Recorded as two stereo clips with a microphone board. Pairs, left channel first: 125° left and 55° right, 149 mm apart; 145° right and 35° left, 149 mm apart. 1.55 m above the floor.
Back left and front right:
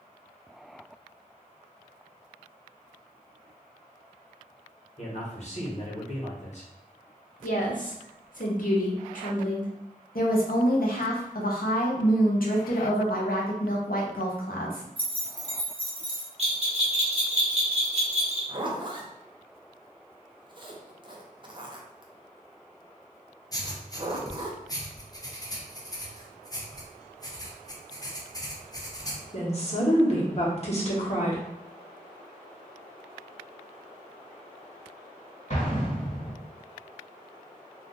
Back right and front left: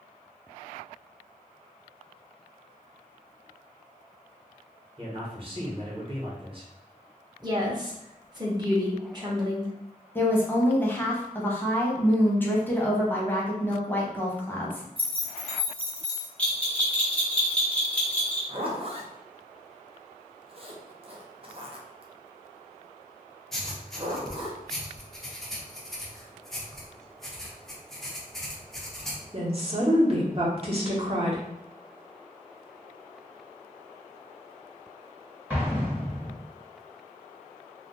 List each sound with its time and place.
5.0 s a man speaking: 85° left, 1.2 m
7.4 s a woman speaking: 95° left, 0.9 m
10.2 s a woman speaking: 135° left, 0.9 m
15.0 s keys jangling: 10° right, 0.7 m
16.4 s a bell: 65° right, 0.8 m
18.5 s a zipper: 5° right, 0.5 m
23.5 s writing: 130° left, 0.5 m
29.3 s a woman speaking: 80° left, 1.0 m
35.5 s an explosion: 110° left, 1.1 m